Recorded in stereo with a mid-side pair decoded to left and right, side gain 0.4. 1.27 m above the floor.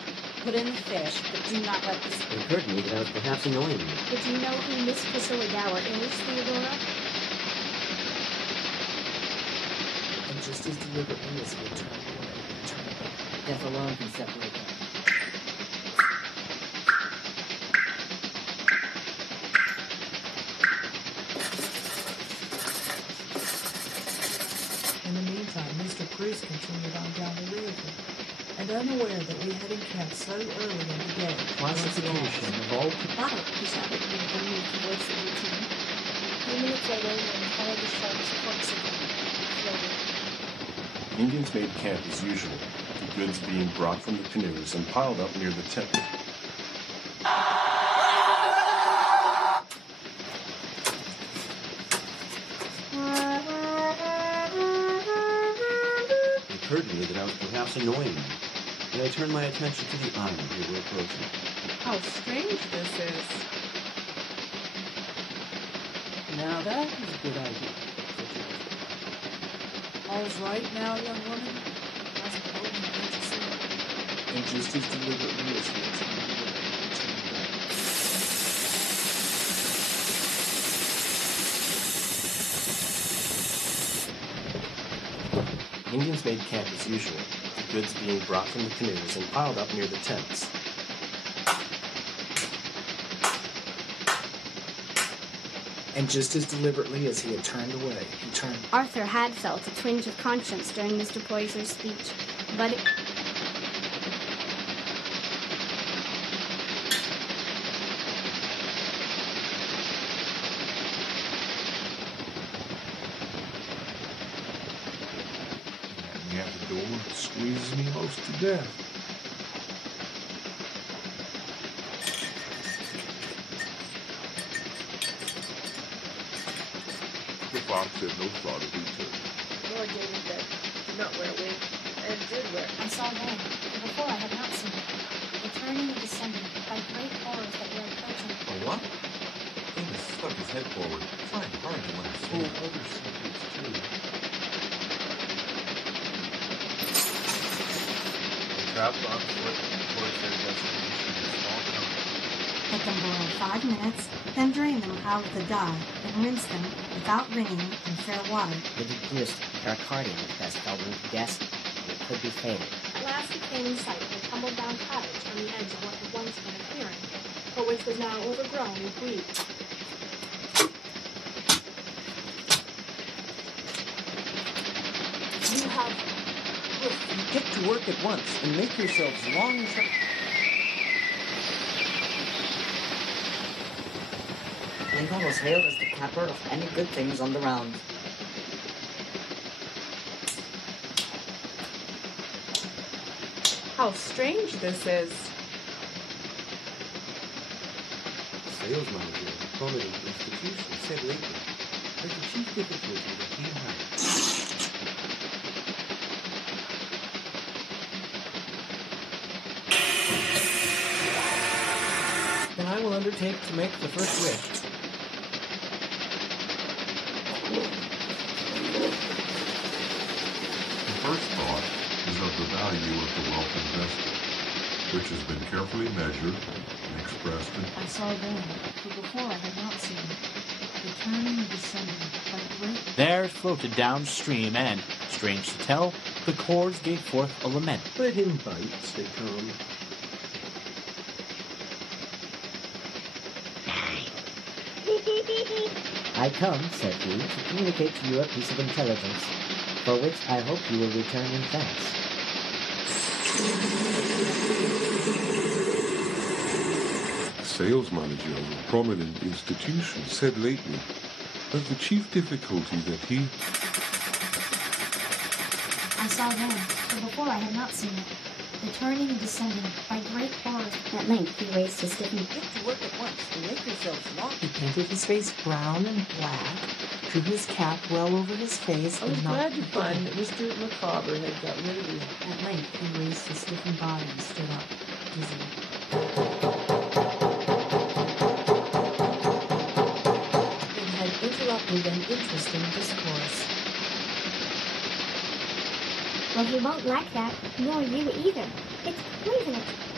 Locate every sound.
0.4 s a woman speaking: 40° left, 0.9 m; by 2.2 s 40° right, 1.2 m
2.3 s a man speaking: 40° left, 0.7 m
4.1 s a woman speaking: 55° right, 1.0 m
10.3 s a man speaking: 20° left, 0.9 m
13.5 s a man speaking: 50° right, 1.0 m
15.1 s dripping: 15° right, 0.7 m
21.4 s writing: 10° left, 1.2 m
25.0 s a woman speaking: straight ahead, 1.2 m
31.5 s a man speaking: 40° right, 0.6 m
33.2 s a woman speaking: 25° right, 0.7 m
36.3 s a woman speaking: 5° left, 1.2 m
41.1 s a man speaking: 35° right, 1.0 m
45.9 s a guitar: 50° left, 0.6 m
47.2 s a scream: 40° right, 0.7 m
49.7 s breathing: 65° right, 0.9 m
52.9 s a flute: 10° right, 0.7 m
56.5 s a man speaking: 65° right, 0.6 m
61.9 s a woman speaking: 5° right, 0.8 m
66.3 s a woman speaking: 25° left, 0.6 m
70.1 s a woman speaking: 30° left, 0.7 m
74.3 s a man speaking: 5° right, 1.0 m
77.7 s a running tap: 10° right, 1.4 m
84.2 s breathing: 45° left, 0.8 m
85.9 s a man speaking: 10° left, 0.9 m
91.5 s a clap: 15° left, 1.0 m
96.0 s a man speaking: 5° left, 1.0 m
98.7 s a woman speaking: 35° right, 0.6 m
102.8 s a piano: 60° left, 0.7 m
106.9 s tapping: 30° right, 1.0 m
115.9 s a man speaking: 40° right, 0.7 m
122.0 s a clink: 65° left, 0.8 m
127.5 s a man speaking: 40° left, 0.5 m
129.6 s a woman speaking: 60° right, 0.6 m
132.8 s a woman speaking: 15° right, 1.5 m
138.5 s a man speaking: 35° right, 1.4 m
142.1 s a man speaking: 5° right, 1.6 m
146.8 s keys jangling: 65° right, 1.0 m
148.6 s a man speaking: 50° right, 1.5 m
152.7 s a woman speaking: 15° left, 1.3 m
158.8 s a man speaking: 30° right, 0.5 m
162.9 s a woman speaking: 40° right, 1.3 m
169.3 s tape being pulled: 50° right, 1.1 m
175.5 s a woman speaking: 5° right, 1.4 m
177.3 s a woman speaking: 70° left, 0.5 m
178.8 s a bird: 65° left, 0.5 m
184.9 s a man speaking: 10° right, 1.3 m
190.3 s a finger snap: straight ahead, 1.3 m
193.8 s a woman speaking: 35° left, 0.9 m
198.4 s a man speaking: 50° right, 0.8 m
204.0 s tearing paper: 5° left, 1.7 m
209.7 s sawing: 55° right, 0.7 m
212.6 s a man speaking: 40° left, 0.8 m
214.0 s tearing paper: 70° right, 0.7 m
217.3 s a toilet flushing: 35° right, 0.9 m
220.9 s a man speaking: 55° right, 1.6 m
227.8 s a woman speaking: 20° left, 1.2 m
233.0 s a man speaking: 25° left, 0.5 m
238.0 s a man speaking: 10° left, 1.0 m
243.7 s a child speaking: 25° left, 0.5 m
246.2 s a man speaking: 45° right, 0.5 m
252.9 s a running tap: 5° left, 1.2 m
257.4 s a man speaking: 25° right, 0.6 m
263.4 s a camera shutter: 55° right, 1.5 m
266.0 s a woman speaking: 5° left, 1.7 m
270.9 s a woman speaking: 25° right, 0.9 m
272.3 s a woman speaking: 5° right, 1.0 m
274.4 s a woman speaking: 50° left, 0.7 m
279.0 s a woman speaking: 5° right, 0.9 m
282.2 s a woman speaking: 60° right, 1.4 m
285.9 s hammering: 5° left, 1.1 m
290.7 s a woman speaking: straight ahead, 1.4 m
296.3 s a woman speaking: 20° right, 0.7 m